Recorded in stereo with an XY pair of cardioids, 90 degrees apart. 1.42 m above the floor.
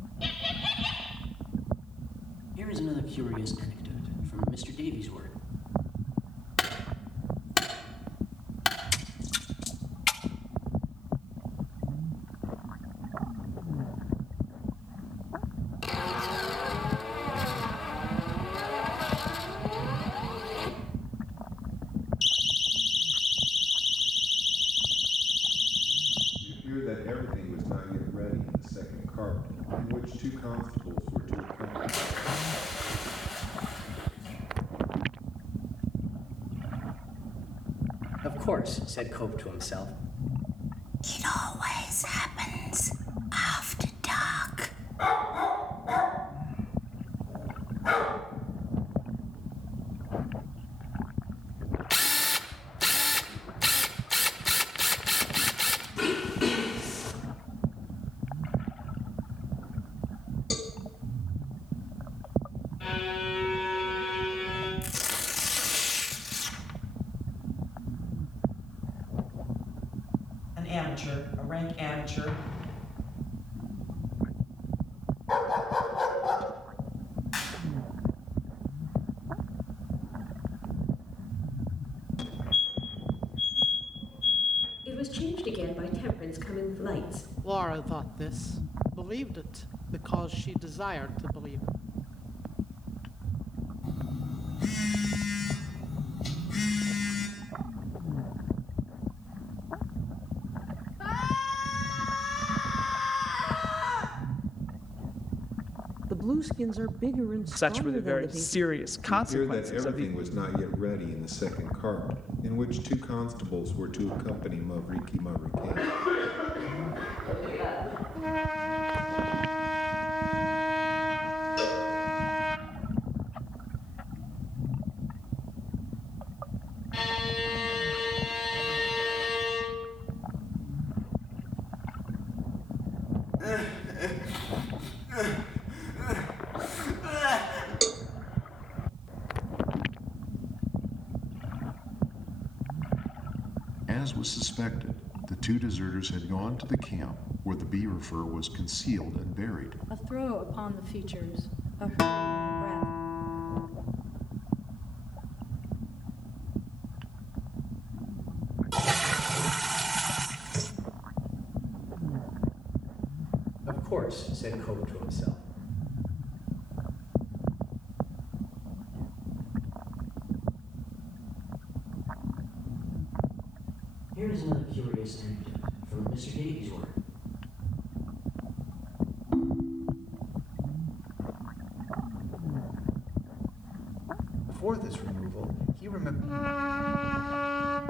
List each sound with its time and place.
0.2 s laughter: 35° left, 1.4 m
2.6 s a man speaking: 65° left, 3.5 m
6.6 s a clunk: 60° left, 3 m
8.9 s a splash: 60° left, 0.8 m
15.8 s a zipper: 55° left, 2.5 m
22.2 s a siren: 60° left, 3.5 m
26.4 s a man speaking: 70° left, 3 m
31.9 s a splash: 70° left, 9.5 m
38.2 s a man speaking: 60° left, 2.5 m
41.0 s whispering: 20° left, 0.9 m
45.0 s a dog barking: 55° left, 5.5 m
51.9 s a drill: 25° left, 1.2 m
56.0 s throat clearing: 55° left, 2.5 m
60.5 s a cowbell: 65° left, 2.5 m
62.8 s a violin: 65° left, 6.5 m
64.8 s tearing paper: 50° left, 1.5 m
70.6 s a man speaking: 60° left, 8 m
72.3 s an explosion: 55° left, 3.5 m
75.3 s a dog barking: 45° left, 3.5 m
77.3 s a clap: 60° left, 8.5 m
82.2 s a fire alarm: 65° left, 2.5 m
84.8 s a woman speaking: 50° left, 6 m
87.4 s a man speaking: 10° left, 0.9 m
93.8 s a phone buzzing: 55° left, 4 m
101.0 s a shout: 55° left, 2.0 m
106.1 s a woman speaking: 15° right, 0.5 m
107.6 s a woman speaking: 25° left, 0.7 m
109.1 s a man speaking: 70° left, 1.9 m
115.6 s a cough: 70° left, 5 m
118.2 s a trumpet: 15° left, 1.1 m
121.6 s a cowbell: 55° left, 8.5 m
126.9 s a violin: 70° left, 3.5 m
133.4 s crying: 65° left, 3.5 m
137.8 s a cowbell: 35° right, 0.6 m
143.9 s a man speaking: 30° left, 1.9 m
149.9 s a woman speaking: 55° left, 1.6 m
152.0 s a guitar: 60° left, 0.8 m
158.7 s a toilet flushing: 15° right, 0.9 m
163.7 s a man speaking: 55° left, 3 m
174.2 s a man speaking: 70° left, 7 m
179.3 s a ringtone: 15° left, 1.4 m
184.5 s a man speaking: 50° left, 3 m
186.2 s a trumpet: 25° left, 1.9 m